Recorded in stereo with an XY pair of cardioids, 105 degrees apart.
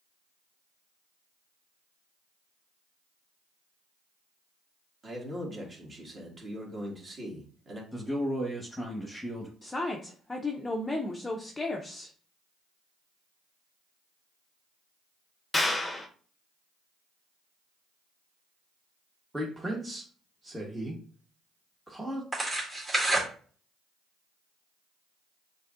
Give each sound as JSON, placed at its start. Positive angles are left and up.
{"t": 5.0, "sound": "a man speaking", "azimuth_deg": -30, "distance_m": 1.9}
{"t": 7.9, "sound": "a man speaking", "azimuth_deg": 10, "distance_m": 1.2}
{"t": 9.6, "sound": "a woman speaking", "azimuth_deg": 15, "distance_m": 0.6}
{"t": 15.5, "sound": "a clap", "azimuth_deg": 20, "distance_m": 0.8}
{"t": 19.3, "sound": "a man speaking", "azimuth_deg": -10, "distance_m": 1.1}
{"t": 22.3, "sound": "tearing paper", "azimuth_deg": -20, "distance_m": 1.9}